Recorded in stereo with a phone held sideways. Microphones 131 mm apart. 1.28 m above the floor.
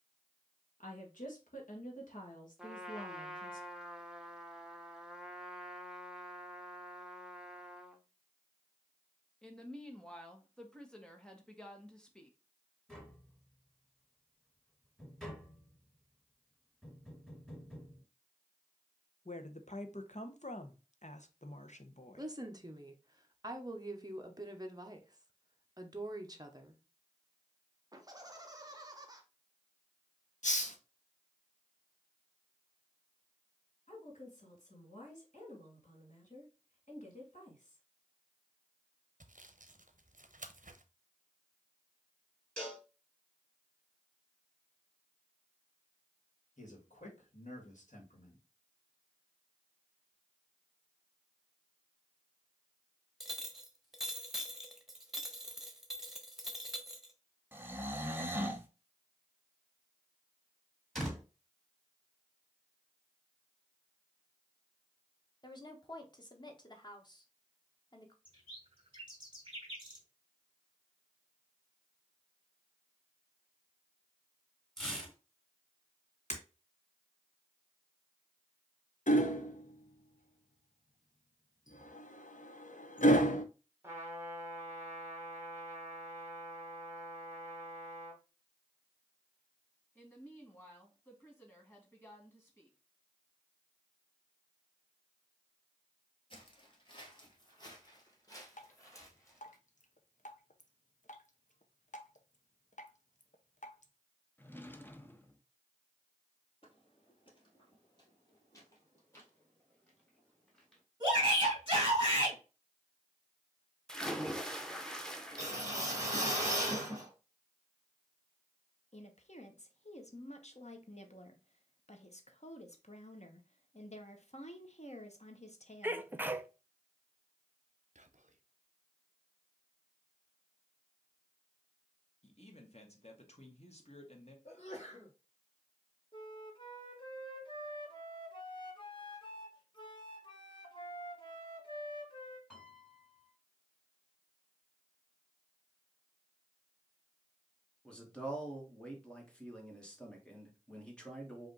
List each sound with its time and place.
0.8 s a woman speaking: 85° left, 1.1 m
2.6 s a trumpet: 5° right (ahead or behind), 0.7 m
9.4 s a woman speaking: 5° left (ahead or behind), 1.1 m
12.9 s tapping: centre (ahead or behind), 3 m
19.2 s a woman speaking: 65° left (ahead or behind), 0.7 m
22.2 s a woman speaking: 30° right (ahead or behind), 0.9 m
27.9 s laughter: 30° right (ahead or behind), 0.6 m
30.4 s a hiss: 65° left (ahead or behind), 0.7 m
33.9 s a woman speaking: 65° left (ahead or behind), 2.5 m
39.2 s sawing: 80° right, 0.6 m
42.6 s a cowbell: 5° left (ahead or behind), 2.5 m
46.6 s a man speaking: 70° left (ahead or behind), 2 m
53.2 s a clink: 5° right (ahead or behind), 0.9 m
57.5 s snoring: 15° right (ahead or behind), 0.7 m
61.0 s a door slam: centre (ahead or behind), 2.5 m
65.4 s a woman speaking: 35° left (ahead or behind), 1.0 m
68.2 s a bird: 40° right (ahead or behind), 2.5 m
74.8 s tearing paper: 5° left (ahead or behind), 2.5 m
76.3 s breaking glass: 60° left (ahead or behind), 2.5 m
79.1 s hammering: 75° left (ahead or behind), 0.7 m
83.8 s a trumpet: 20° right (ahead or behind), 1.4 m
90.0 s a woman speaking: 15° left (ahead or behind), 1.9 m
96.3 s footsteps: 40° left (ahead or behind), 1.6 m; by 99.6 s 20° left (ahead or behind), 2.5 m
98.6 s dripping: 70° left (ahead or behind), 0.7 m
104.4 s a drawer: 15° left (ahead or behind), 0.5 m
106.6 s footsteps: 45° left (ahead or behind), 1.7 m; by 110.8 s 5° left (ahead or behind), 3 m
111.0 s a shout: 40° right (ahead or behind), 2.5 m
113.9 s a splash: 5° left (ahead or behind), 0.7 m
115.3 s a whoosh: 25° right (ahead or behind), 2.5 m
118.9 s a woman speaking: 60° left (ahead or behind), 0.9 m
125.8 s a sneeze: 15° right (ahead or behind), 0.6 m
128.0 s whispering: 65° right (ahead or behind), 0.9 m
132.2 s a man speaking: 55° left (ahead or behind), 1.3 m
134.4 s a sneeze: 55° left (ahead or behind), 2 m
136.1 s a flute: 40° left (ahead or behind), 1.0 m
142.5 s a piano: centre (ahead or behind), 3 m
147.8 s a man speaking: 10° left (ahead or behind), 1.7 m